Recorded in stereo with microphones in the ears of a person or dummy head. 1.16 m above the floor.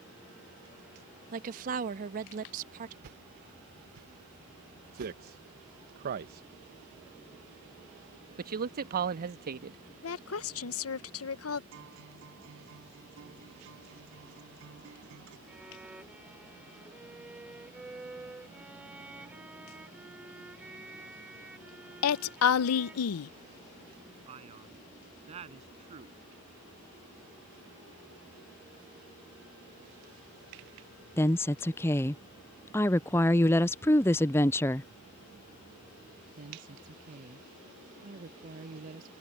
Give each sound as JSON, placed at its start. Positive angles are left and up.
{"t": 1.3, "sound": "a woman speaking", "side_deg": -45}
{"t": 3.0, "sound": "a whoosh", "side_deg": -50}
{"t": 4.9, "sound": "a man speaking", "side_deg": -50}
{"t": 8.4, "sound": "a man speaking", "side_deg": -50}
{"t": 10.0, "sound": "a woman speaking", "side_deg": 70}
{"t": 11.7, "sound": "a guitar", "side_deg": -70}
{"t": 15.5, "sound": "a violin", "side_deg": -10}
{"t": 22.0, "sound": "a woman speaking", "side_deg": 85}
{"t": 24.3, "sound": "a man speaking", "side_deg": -35}
{"t": 31.2, "sound": "a woman speaking", "side_deg": 15}
{"t": 36.4, "sound": "a woman speaking", "side_deg": -45}